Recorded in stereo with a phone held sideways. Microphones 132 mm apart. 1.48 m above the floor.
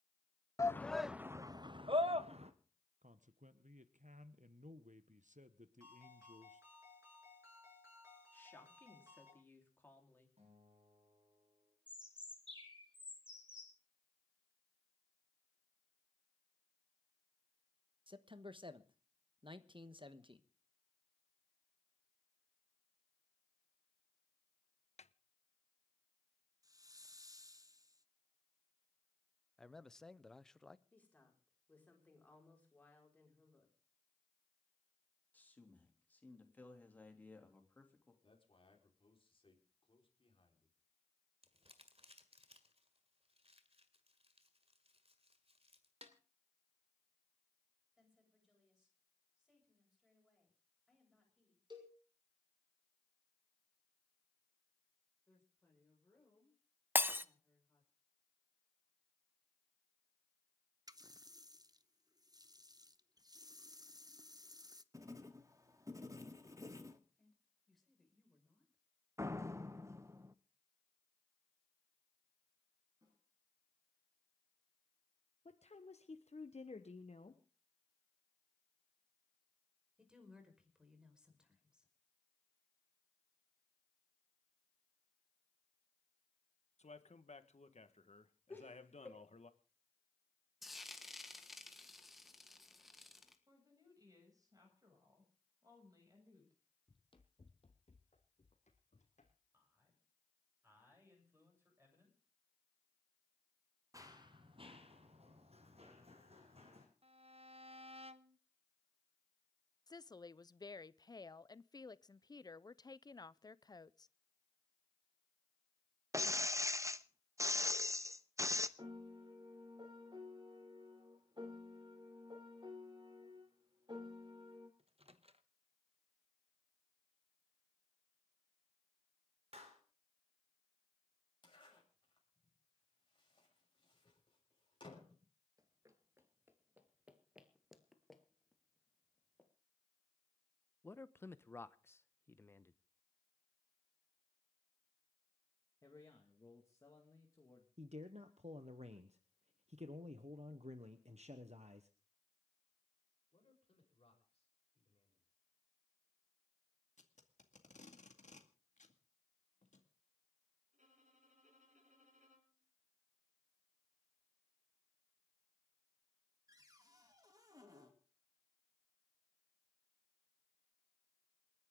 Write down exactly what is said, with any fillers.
Consequently, it can in no way be said that the angels... Shocking, said the youth calmly. September seventh, nineteen seventeen. I remember saying that I should like... He stopped, with something almost wild in her look. Sumac seemed to fill his idea of a perfect... That's why I propose to stay close behind it. Then said Virgilius, say to him straight away, I am not he. There's plenty of room. Not very hot. And you say that you were not? What time was he through dinner, do you know? They do murder people, you know, sometimes. So I've come back to look after her, as I have done all her life. For the newt is, after all, only a newt. I? I influence her evidence? Cicely was very pale, and Felix and Peter were taking off their coats. What are Plymouth Rocks? He demanded. Every eye rolled sullenly toward... He dared not pull on the reins. He could only hold on grimly and shut his eyes. What are Plymouth Rocks? He demanded.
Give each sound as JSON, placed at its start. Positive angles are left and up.
{"t": 0.6, "sound": "a shout", "side_deg": 25, "distance_m": 0.6}
{"t": 3.0, "sound": "a man speaking", "side_deg": -80, "distance_m": 0.8}
{"t": 5.8, "sound": "a ringtone", "side_deg": -20, "distance_m": 8.0}
{"t": 8.3, "sound": "a woman speaking", "side_deg": 15, "distance_m": 4.0}
{"t": 10.4, "sound": "a guitar", "side_deg": -55, "distance_m": 8.5}
{"t": 11.9, "sound": "a bird", "side_deg": -35, "distance_m": 4.5}
{"t": 18.1, "sound": "a man speaking", "side_deg": -40, "distance_m": 1.1}
{"t": 25.0, "sound": "a snare drum", "side_deg": 60, "distance_m": 0.6}
{"t": 26.6, "sound": "a hiss", "side_deg": -30, "distance_m": 0.6}
{"t": 29.6, "sound": "a man speaking", "side_deg": 5, "distance_m": 0.8}
{"t": 30.9, "sound": "a woman speaking", "side_deg": 15, "distance_m": 5.5}
{"t": 35.3, "sound": "a man speaking", "side_deg": 15, "distance_m": 3.0}
{"t": 38.2, "sound": "a man speaking", "side_deg": 45, "distance_m": 4.5}
{"t": 41.4, "sound": "crumpling", "side_deg": -50, "distance_m": 1.9}
{"t": 46.0, "sound": "a snare drum", "side_deg": -55, "distance_m": 2.5}
{"t": 48.0, "sound": "a woman speaking", "side_deg": -5, "distance_m": 9.0}
{"t": 51.7, "sound": "a cowbell", "side_deg": -35, "distance_m": 5.5}
{"t": 55.3, "sound": "a woman speaking", "side_deg": 15, "distance_m": 5.5}
{"t": 57.0, "sound": "breaking glass", "side_deg": -15, "distance_m": 0.7}
{"t": 60.9, "sound": "a running tap", "side_deg": -30, "distance_m": 0.7}
{"t": 64.9, "sound": "writing", "side_deg": -25, "distance_m": 1.4}
{"t": 67.2, "sound": "a woman speaking", "side_deg": 0, "distance_m": 5.5}
{"t": 69.2, "sound": "a door slam", "side_deg": -25, "distance_m": 0.7}
{"t": 73.0, "sound": "a snare drum", "side_deg": -30, "distance_m": 9.0}
{"t": 75.5, "sound": "a woman speaking", "side_deg": 60, "distance_m": 1.2}
{"t": 80.0, "sound": "a woman speaking", "side_deg": -5, "distance_m": 5.0}
{"t": 86.8, "sound": "a man speaking", "side_deg": 60, "distance_m": 1.5}
{"t": 88.5, "sound": "laughter", "side_deg": 15, "distance_m": 5.0}
{"t": 90.6, "sound": "frying", "side_deg": 0, "distance_m": 1.7}
{"t": 93.5, "sound": "a woman speaking", "side_deg": -30, "distance_m": 7.0}
{"t": 96.9, "sound": "running footsteps", "side_deg": 40, "distance_m": 2.0}
{"t": 99.5, "sound": "a man speaking", "side_deg": -20, "distance_m": 8.5}
{"t": 103.9, "sound": "running footsteps", "side_deg": -25, "distance_m": 2.0}
{"t": 107.0, "sound": "a violin", "side_deg": -50, "distance_m": 0.8}
{"t": 109.9, "sound": "a woman speaking", "side_deg": 30, "distance_m": 0.6}
{"t": 116.1, "sound": "breaking glass", "side_deg": -25, "distance_m": 0.7}
{"t": 118.8, "sound": "a piano", "side_deg": -35, "distance_m": 3.0}
{"t": 124.8, "sound": "a microwave", "side_deg": -50, "distance_m": 1.0}
{"t": 129.5, "sound": "a clap", "side_deg": -55, "distance_m": 4.0}
{"t": 131.4, "sound": "a zipper", "side_deg": 40, "distance_m": 6.5}
{"t": 135.6, "sound": "running footsteps", "side_deg": -30, "distance_m": 1.6}
{"t": 140.8, "sound": "a man speaking", "side_deg": 20, "distance_m": 0.7}
{"t": 145.8, "sound": "a man speaking", "side_deg": 25, "distance_m": 2.0}
{"t": 147.8, "sound": "a man speaking", "side_deg": -60, "distance_m": 1.1}
{"t": 153.3, "sound": "a man speaking", "side_deg": 50, "distance_m": 7.5}
{"t": 157.0, "sound": "tape being pulled", "side_deg": 70, "distance_m": 2.0}
{"t": 160.7, "sound": "a violin", "side_deg": -75, "distance_m": 4.5}
{"t": 166.5, "sound": "a cupboard door", "side_deg": -30, "distance_m": 3.0}